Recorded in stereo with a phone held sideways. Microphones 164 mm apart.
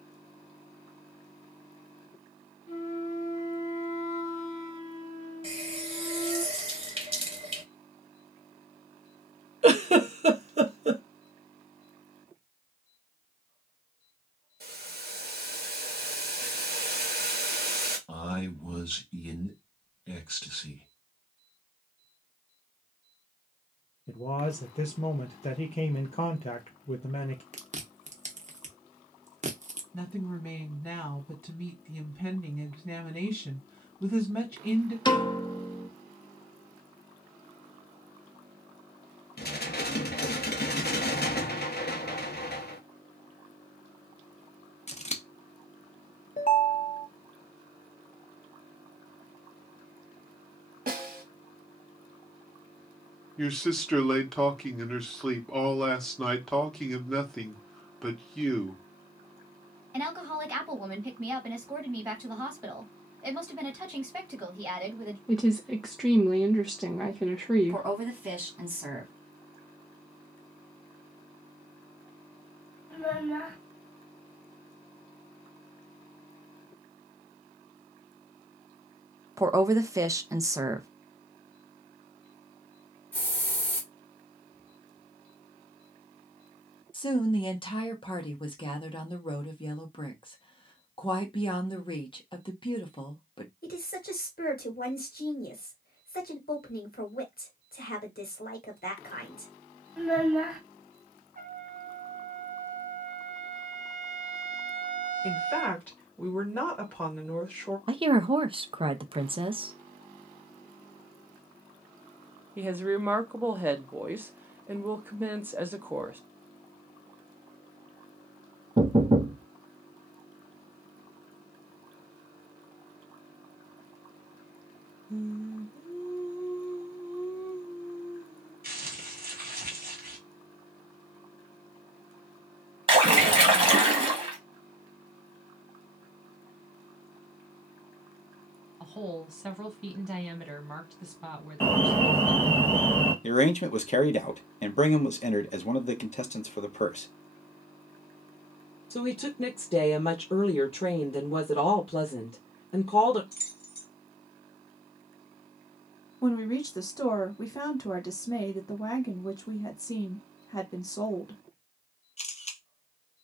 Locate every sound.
2.7 s a flute: 45° left (ahead or behind), 1.1 m
5.4 s a running tap: 35° right (ahead or behind), 0.9 m
9.6 s a giggle: 45° right (ahead or behind), 0.6 m
14.6 s boiling: 80° right, 0.9 m
18.1 s a man speaking: 10° left (ahead or behind), 1.6 m
24.1 s a man speaking: 40° left (ahead or behind), 0.6 m
27.5 s chewing: 45° right (ahead or behind), 0.7 m
29.9 s a woman speaking: 10° left (ahead or behind), 1.5 m
35.0 s a piano: 30° left (ahead or behind), 0.5 m
39.4 s dishes clattering: 80° left, 0.6 m
44.9 s scissors: 45° left (ahead or behind), 0.5 m
46.4 s a ringtone: 55° left (ahead or behind), 0.6 m
50.9 s a snare drum: 60° right (ahead or behind), 1.3 m
53.4 s a man speaking: centre (ahead or behind), 0.9 m
59.9 s a woman speaking: 10° right (ahead or behind), 1.2 m
65.3 s a woman speaking: centre (ahead or behind), 0.5 m
67.7 s a woman speaking: 5° right (ahead or behind), 1.4 m
72.9 s a child speaking: 5° left (ahead or behind), 1.4 m
79.4 s a woman speaking: 20° right (ahead or behind), 0.5 m
83.1 s a hiss: 10° left (ahead or behind), 1.4 m
86.9 s a woman speaking: 30° left (ahead or behind), 0.8 m
93.6 s a woman speaking: 70° left (ahead or behind), 1.2 m
100.0 s a child speaking: 5° right (ahead or behind), 1.2 m
101.3 s a trumpet: 55° right (ahead or behind), 1.5 m
105.2 s a woman speaking: 10° left (ahead or behind), 1.5 m
107.9 s a woman speaking: 35° right (ahead or behind), 0.5 m
112.6 s a woman speaking: 10° right (ahead or behind), 0.6 m
118.8 s knocking: 35° right (ahead or behind), 0.6 m
125.1 s singing: 5° right (ahead or behind), 1.2 m
128.6 s crumpling: 60° right (ahead or behind), 1.4 m
132.9 s a splash: 30° right (ahead or behind), 1.1 m
138.8 s a woman speaking: 5° right (ahead or behind), 1.4 m
141.6 s an alarm: 15° left (ahead or behind), 1.0 m
143.2 s a man speaking: 45° left (ahead or behind), 0.6 m
148.9 s a woman speaking: 35° left (ahead or behind), 0.8 m
153.3 s keys jangling: 80° left, 1.2 m
156.2 s a woman speaking: 20° left (ahead or behind), 0.7 m
162.2 s a camera shutter: 45° left (ahead or behind), 0.6 m